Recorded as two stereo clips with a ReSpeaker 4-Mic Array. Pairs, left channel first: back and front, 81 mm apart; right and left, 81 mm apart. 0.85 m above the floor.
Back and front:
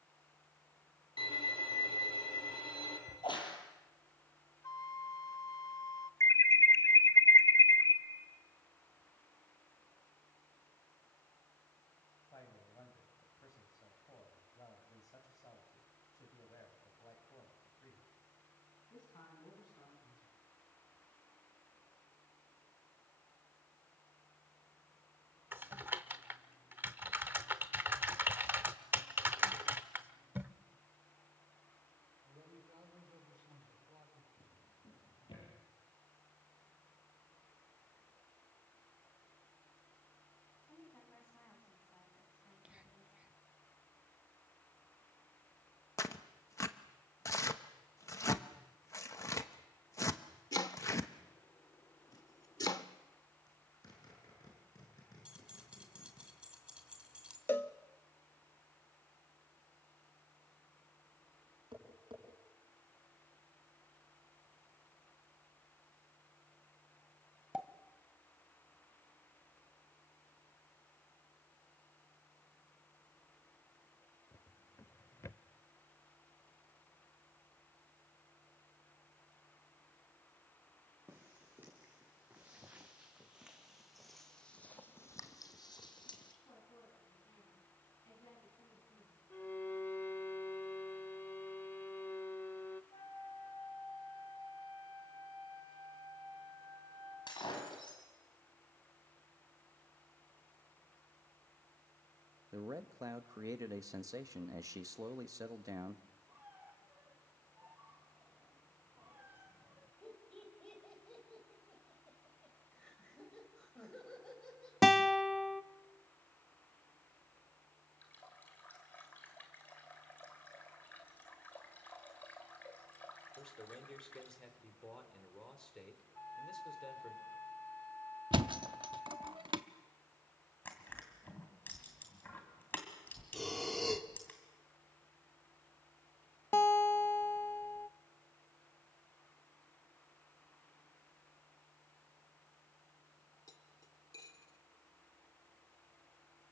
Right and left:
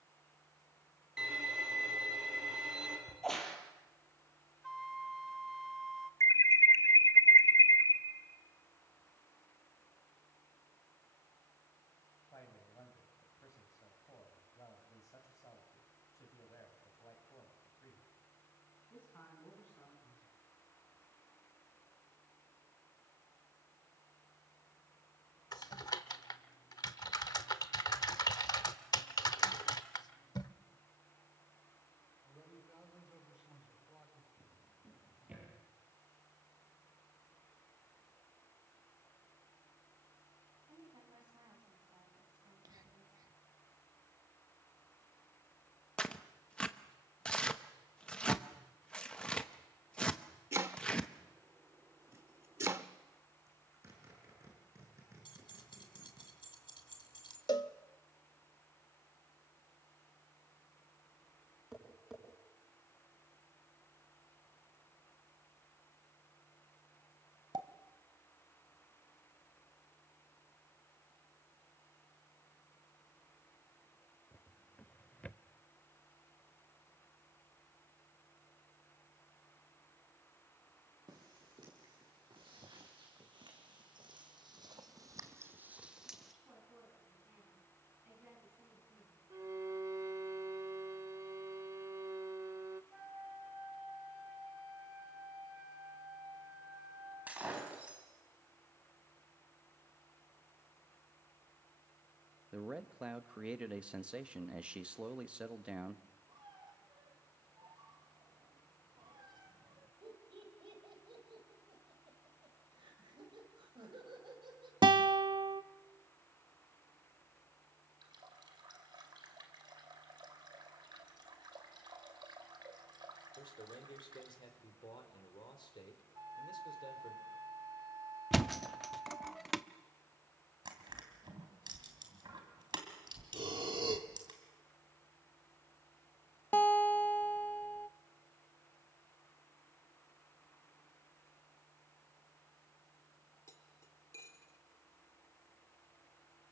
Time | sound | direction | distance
1.2 | a violin | 170° left | 5.5 m
3.1 | a crack | 175° right | 3.5 m
4.6 | a flute | straight behind | 0.5 m
6.2 | an alarm | 135° right | 1.0 m
12.3 | a man speaking | 135° right | 5 m
18.9 | a man speaking | 155° right | 8 m
25.5 | typing on a keyboard | 60° right | 0.8 m
32.2 | a man speaking | 10° left | 5.5 m
34.4 | a drawer | 165° left | 9.5 m
40.7 | a woman speaking | 115° left | 7.5 m
42.4 | whispering | 70° left | 1.3 m
46.0 | tearing paper | 160° right | 0.9 m
50.5 | chopping | 145° left | 0.9 m
53.5 | a zipper | 145° left | 7 m
55.2 | keys jangling | 75° right | 2.5 m
57.5 | a cowbell | 115° right | 0.8 m
61.7 | tapping | 5° left | 5 m
67.5 | a pop | 75° left | 1.5 m
74.3 | a drawer | 155° right | 0.6 m
81.1 | footsteps | 65° left | 6.5 m
86.5 | a woman speaking | 155° left | 9.5 m
89.3 | a violin | 125° left | 0.8 m
92.9 | a flute | 175° left | 9 m
97.3 | breaking glass | 160° left | 4 m
102.5 | a man speaking | 20° left | 1.0 m
106.3 | a squeak | 65° left | 3 m
110.0 | laughter | 100° left | 5 m
114.8 | a guitar | 90° left | 0.7 m
118.0 | a running tap | 115° left | 3 m
123.4 | a man speaking | 100° right | 3.5 m
126.2 | a flute | 120° left | 1.9 m
128.3 | a thud | straight ahead | 0.6 m
130.7 | crushing | 115° left | 3 m
133.3 | breathing | 95° left | 1.6 m
136.5 | a guitar | 140° right | 0.6 m
143.5 | cutlery clinking | 140° right | 1.6 m